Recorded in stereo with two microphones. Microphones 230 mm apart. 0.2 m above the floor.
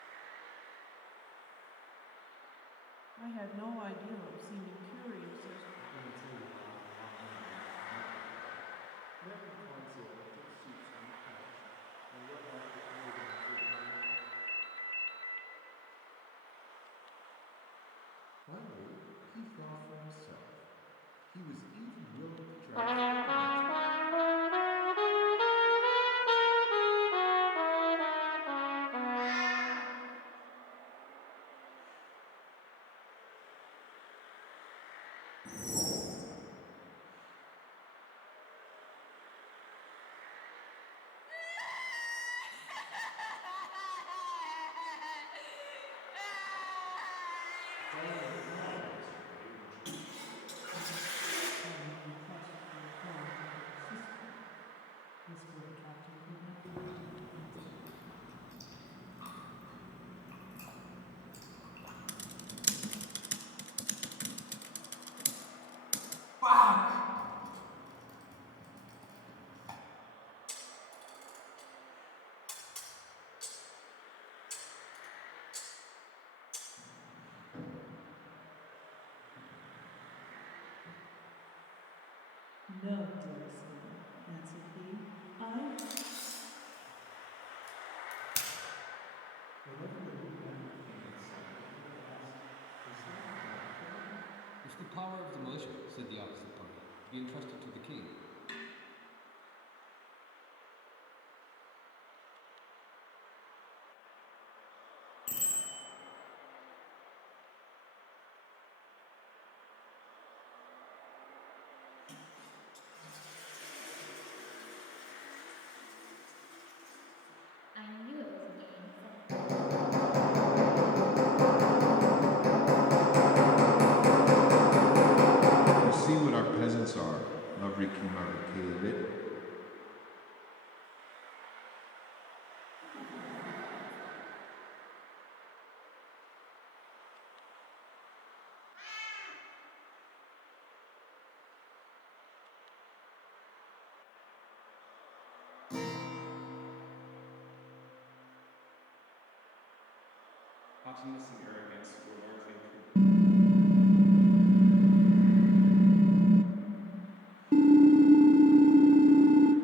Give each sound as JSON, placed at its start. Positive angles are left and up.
{"t": 3.2, "sound": "a woman speaking", "side_deg": -5, "distance_m": 1.1}
{"t": 5.8, "sound": "a man speaking", "side_deg": 60, "distance_m": 3.5}
{"t": 9.2, "sound": "a man speaking", "side_deg": -10, "distance_m": 3.0}
{"t": 13.3, "sound": "a ringtone", "side_deg": -25, "distance_m": 0.6}
{"t": 18.5, "sound": "a man speaking", "side_deg": 40, "distance_m": 2.0}
{"t": 22.8, "sound": "a trumpet", "side_deg": 25, "distance_m": 1.5}
{"t": 29.1, "sound": "a cat meowing", "side_deg": 70, "distance_m": 3.5}
{"t": 35.5, "sound": "a whoosh", "side_deg": -20, "distance_m": 2.5}
{"t": 41.3, "sound": "crying", "side_deg": 5, "distance_m": 1.3}
{"t": 47.8, "sound": "a man speaking", "side_deg": 80, "distance_m": 6.5}
{"t": 49.9, "sound": "a toilet flushing", "side_deg": -60, "distance_m": 4.5}
{"t": 51.6, "sound": "a woman speaking", "side_deg": 30, "distance_m": 1.7}
{"t": 56.6, "sound": "chewing", "side_deg": -15, "distance_m": 2.5}
{"t": 62.1, "sound": "typing on a keyboard", "side_deg": -50, "distance_m": 0.6}
{"t": 66.4, "sound": "a shout", "side_deg": -15, "distance_m": 1.8}
{"t": 70.5, "sound": "a camera shutter", "side_deg": 5, "distance_m": 5.0}
{"t": 76.8, "sound": "a sliding door", "side_deg": 5, "distance_m": 3.5}
{"t": 82.7, "sound": "a woman speaking", "side_deg": -35, "distance_m": 3.0}
{"t": 85.8, "sound": "tape being pulled", "side_deg": -50, "distance_m": 2.5}
{"t": 89.7, "sound": "a man speaking", "side_deg": 40, "distance_m": 6.0}
{"t": 94.6, "sound": "a man speaking", "side_deg": -25, "distance_m": 1.4}
{"t": 98.5, "sound": "a snare drum", "side_deg": 20, "distance_m": 3.5}
{"t": 105.3, "sound": "a bicycle bell", "side_deg": 75, "distance_m": 4.0}
{"t": 112.1, "sound": "a toilet flushing", "side_deg": -60, "distance_m": 4.5}
{"t": 117.8, "sound": "a woman speaking", "side_deg": -35, "distance_m": 3.0}
{"t": 119.3, "sound": "hammering", "side_deg": -45, "distance_m": 3.5}
{"t": 125.8, "sound": "a man speaking", "side_deg": 5, "distance_m": 1.1}
{"t": 132.8, "sound": "laughter", "side_deg": -5, "distance_m": 1.3}
{"t": 138.7, "sound": "a cat meowing", "side_deg": 60, "distance_m": 4.0}
{"t": 145.7, "sound": "a guitar", "side_deg": 5, "distance_m": 3.0}
{"t": 150.8, "sound": "a man speaking", "side_deg": -50, "distance_m": 4.0}
{"t": 152.9, "sound": "typing on a keyboard", "side_deg": -35, "distance_m": 0.6}